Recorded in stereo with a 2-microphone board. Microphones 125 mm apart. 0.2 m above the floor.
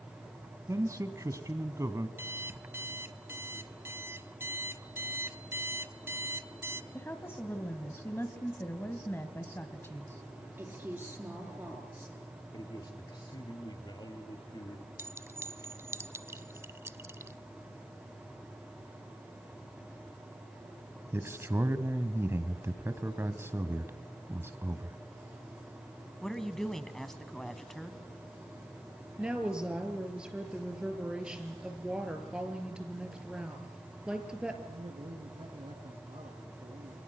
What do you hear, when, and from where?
0.7 s a man speaking: 25° right (ahead or behind), 1.3 m
2.2 s an alarm clock: 15° right (ahead or behind), 0.9 m
6.9 s a woman speaking: 20° left (ahead or behind), 1.4 m
10.6 s a woman speaking: 15° right (ahead or behind), 4 m
12.5 s a man speaking: 35° left (ahead or behind), 3 m
15.0 s a clink: 20° right (ahead or behind), 0.7 m
21.1 s a man speaking: 20° right (ahead or behind), 1.2 m
26.2 s a woman speaking: 5° left (ahead or behind), 1.5 m
29.2 s a woman speaking: 5° right (ahead or behind), 3.5 m
34.7 s a man speaking: 60° right (ahead or behind), 3.5 m